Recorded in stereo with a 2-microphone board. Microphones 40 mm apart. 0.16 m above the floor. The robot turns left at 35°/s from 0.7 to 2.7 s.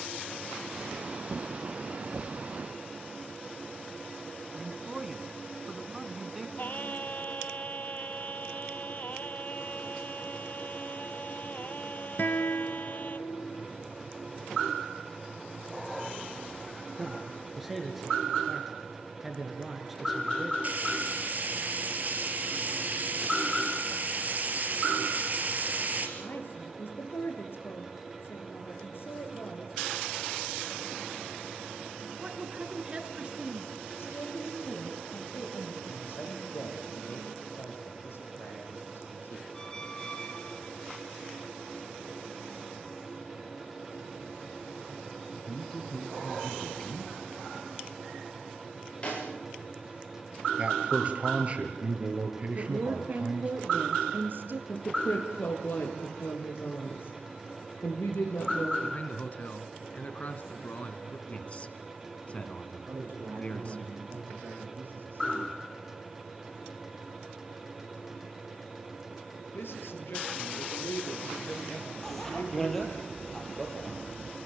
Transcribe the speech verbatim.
Oh iya, sebenarnya di Depok No, he said it's that had been obliged to see the bridge. I said it was the Bourbons' fault, said Robert, and so it was. What will Cousin Hesper see? Spoken in English by Phil Emerson. Seventh day, David decided that his plan was complete. At First Township, knew the location of our plane. And stick with the print felt light upon his eyes. And we did not know. Behind the hotel and across the broad footpaths, said Arthur, very soon. This is suggesting that the neighbor could have been after the You want to do it? Go for it.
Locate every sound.
4.5 s a man speaking: 10° right (ahead or behind), 1.2 m
6.6 s singing: 45° left (ahead or behind), 0.7 m
12.2 s a guitar: 55° left (ahead or behind), 1.2 m
17.0 s a man speaking: 5° right (ahead or behind), 3 m
20.6 s frying: 45° right (ahead or behind), 3.5 m
26.2 s a woman speaking: 70° left (ahead or behind), 3.5 m
32.2 s a woman speaking: 30° right (ahead or behind), 2.5 m
33.9 s a woman speaking: 80° left, 6.5 m
35.9 s a man speaking: 70° left (ahead or behind), 7 m
39.5 s a squeak: 20° left (ahead or behind), 0.8 m
45.5 s a man speaking: 15° left (ahead or behind), 2.5 m
49.0 s a snare drum: 30° left (ahead or behind), 8.5 m
50.6 s a man speaking: 35° right (ahead or behind), 4 m
52.5 s a woman speaking: 55° right (ahead or behind), 3 m
54.7 s a woman speaking: 65° left (ahead or behind), 3.5 m
58.8 s a man speaking: 40° left (ahead or behind), 1.7 m
61.3 s a man speaking: 30° left (ahead or behind), 1.7 m
62.9 s a man speaking: 55° right (ahead or behind), 7.5 m
69.5 s a man speaking: 65° left (ahead or behind), 4 m
72.0 s a bicycle bell: 10° left (ahead or behind), 3.5 m